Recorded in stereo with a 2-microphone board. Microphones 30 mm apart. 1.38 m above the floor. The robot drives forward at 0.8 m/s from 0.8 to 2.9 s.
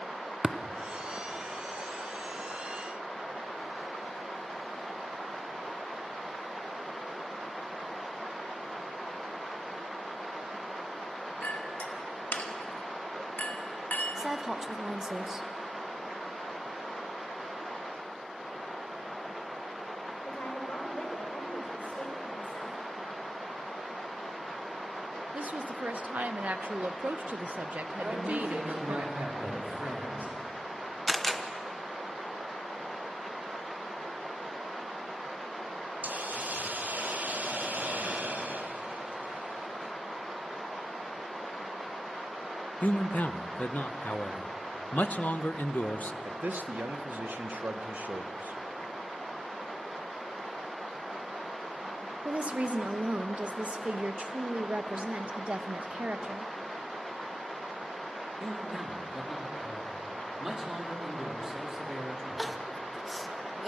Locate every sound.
0.4 s tapping: 20° right (ahead or behind), 0.8 m
11.4 s a clink: 65° left (ahead or behind), 1.1 m
14.2 s a woman speaking: 15° right (ahead or behind), 0.8 m
20.2 s a woman speaking: 50° left (ahead or behind), 5.5 m
25.3 s a woman speaking: 65° right (ahead or behind), 0.9 m
28.0 s a woman speaking: 60° right (ahead or behind), 4 m
31.1 s a camera shutter: centre (ahead or behind), 1.0 m
36.0 s a hiss: 70° right (ahead or behind), 0.7 m
42.8 s a man speaking: 60° left (ahead or behind), 0.8 m
46.2 s a man speaking: 80° right, 1.0 m
52.2 s a woman speaking: 40° right (ahead or behind), 1.1 m
58.4 s a man speaking: 20° right (ahead or behind), 2.5 m
62.4 s crying: 5° right (ahead or behind), 0.8 m